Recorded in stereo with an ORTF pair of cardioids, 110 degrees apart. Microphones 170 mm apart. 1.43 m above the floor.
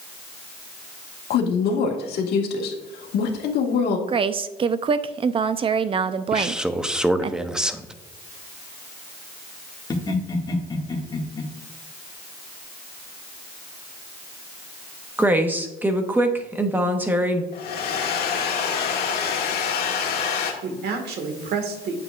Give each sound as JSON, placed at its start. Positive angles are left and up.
{"t": 1.3, "sound": "a woman speaking", "azimuth_deg": 70, "distance_m": 1.7}
{"t": 4.1, "sound": "a woman speaking", "azimuth_deg": -35, "distance_m": 0.6}
{"t": 6.3, "sound": "a man speaking", "azimuth_deg": -5, "distance_m": 0.7}
{"t": 9.9, "sound": "laughter", "azimuth_deg": 25, "distance_m": 2.0}
{"t": 15.2, "sound": "a woman speaking", "azimuth_deg": -10, "distance_m": 1.2}
{"t": 17.5, "sound": "a hair dryer", "azimuth_deg": 65, "distance_m": 1.7}
{"t": 20.6, "sound": "a woman speaking", "azimuth_deg": -70, "distance_m": 1.8}